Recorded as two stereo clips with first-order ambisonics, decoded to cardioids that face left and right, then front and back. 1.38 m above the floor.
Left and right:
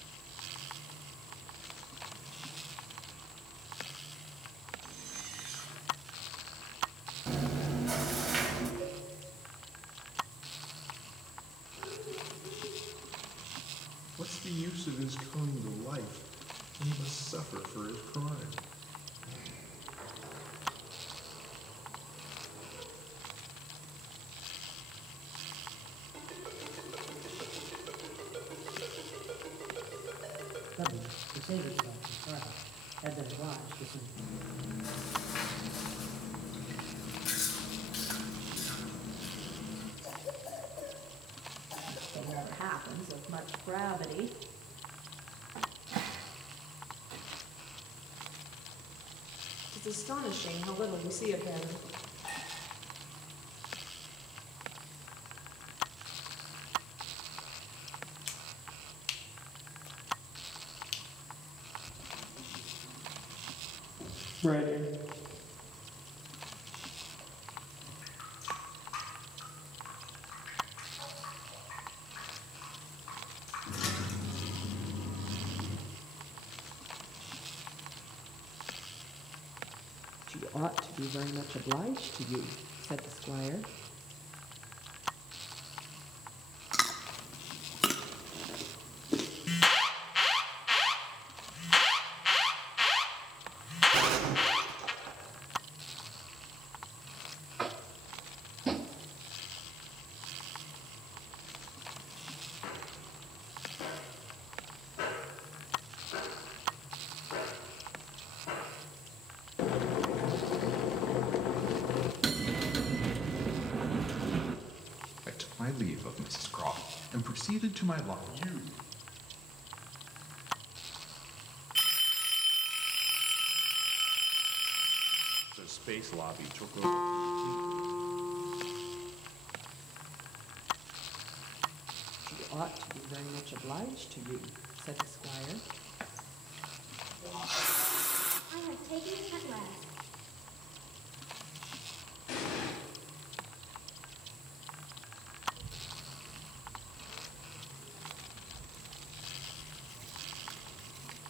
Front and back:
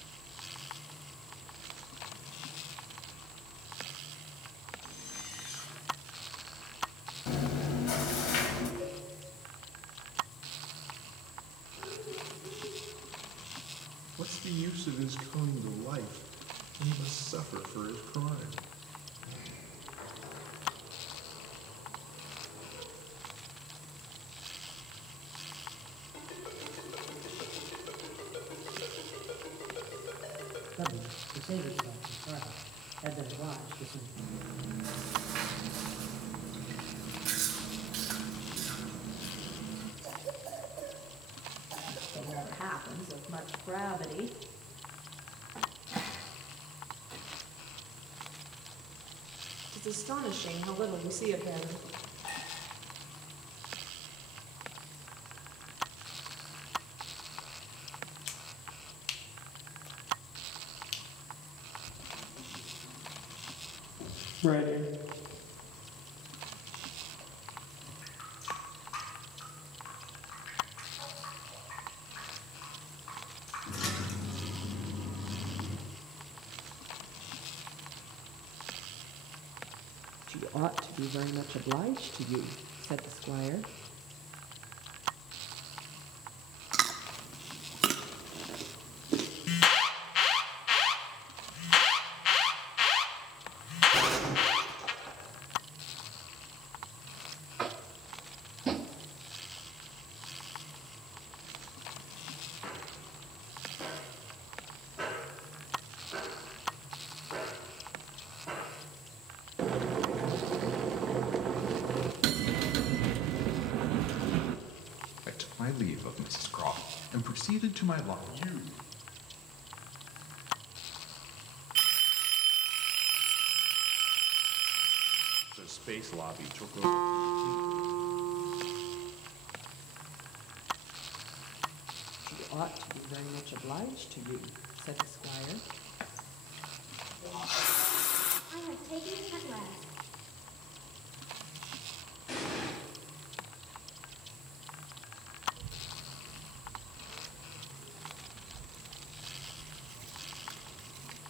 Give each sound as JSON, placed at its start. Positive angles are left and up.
{"t": 4.8, "sound": "a zipper", "azimuth_deg": -50, "distance_m": 7.5}
{"t": 7.3, "sound": "chewing", "azimuth_deg": -15, "distance_m": 3.0}
{"t": 8.8, "sound": "a cowbell", "azimuth_deg": -45, "distance_m": 1.5}
{"t": 11.7, "sound": "breathing", "azimuth_deg": 60, "distance_m": 9.0}
{"t": 14.2, "sound": "a man speaking", "azimuth_deg": 180, "distance_m": 1.7}
{"t": 19.2, "sound": "a sliding door", "azimuth_deg": 5, "distance_m": 8.0}
{"t": 26.1, "sound": "a ringtone", "azimuth_deg": -20, "distance_m": 9.5}
{"t": 30.8, "sound": "a man speaking", "azimuth_deg": -130, "distance_m": 2.5}
{"t": 34.2, "sound": "chewing", "azimuth_deg": 135, "distance_m": 3.5}
{"t": 40.0, "sound": "a cough", "azimuth_deg": 135, "distance_m": 4.5}
{"t": 41.9, "sound": "a woman speaking", "azimuth_deg": -80, "distance_m": 1.7}
{"t": 45.5, "sound": "a cupboard door", "azimuth_deg": -100, "distance_m": 1.5}
{"t": 49.7, "sound": "a woman speaking", "azimuth_deg": 145, "distance_m": 3.0}
{"t": 52.2, "sound": "a clink", "azimuth_deg": 35, "distance_m": 8.5}
{"t": 58.3, "sound": "a finger snap", "azimuth_deg": 50, "distance_m": 0.9}
{"t": 61.9, "sound": "writing", "azimuth_deg": 10, "distance_m": 2.0}
{"t": 68.0, "sound": "a running tap", "azimuth_deg": 50, "distance_m": 8.5}
{"t": 73.7, "sound": "a splash", "azimuth_deg": 50, "distance_m": 4.5}
{"t": 80.3, "sound": "a woman speaking", "azimuth_deg": 175, "distance_m": 0.8}
{"t": 86.7, "sound": "chewing", "azimuth_deg": 170, "distance_m": 1.0}
{"t": 89.5, "sound": "an alarm", "azimuth_deg": 20, "distance_m": 1.1}
{"t": 93.9, "sound": "a gunshot", "azimuth_deg": -90, "distance_m": 2.5}
{"t": 97.6, "sound": "tapping", "azimuth_deg": -145, "distance_m": 0.8}
{"t": 102.6, "sound": "footsteps", "azimuth_deg": 65, "distance_m": 5.0}
{"t": 109.6, "sound": "boiling", "azimuth_deg": 120, "distance_m": 0.9}
{"t": 112.2, "sound": "a bell", "azimuth_deg": -165, "distance_m": 1.0}
{"t": 115.3, "sound": "a man speaking", "azimuth_deg": 5, "distance_m": 1.5}
{"t": 118.3, "sound": "a man speaking", "azimuth_deg": 5, "distance_m": 2.0}
{"t": 121.8, "sound": "a phone ringing", "azimuth_deg": 180, "distance_m": 0.6}
{"t": 125.5, "sound": "a man speaking", "azimuth_deg": -115, "distance_m": 1.1}
{"t": 126.8, "sound": "a guitar", "azimuth_deg": 165, "distance_m": 1.0}
{"t": 132.2, "sound": "a woman speaking", "azimuth_deg": -10, "distance_m": 1.4}
{"t": 136.0, "sound": "a running tap", "azimuth_deg": 5, "distance_m": 0.8}
{"t": 138.5, "sound": "a woman speaking", "azimuth_deg": -85, "distance_m": 4.5}
{"t": 142.3, "sound": "an explosion", "azimuth_deg": 65, "distance_m": 5.0}
{"t": 145.6, "sound": "a child speaking", "azimuth_deg": -155, "distance_m": 0.8}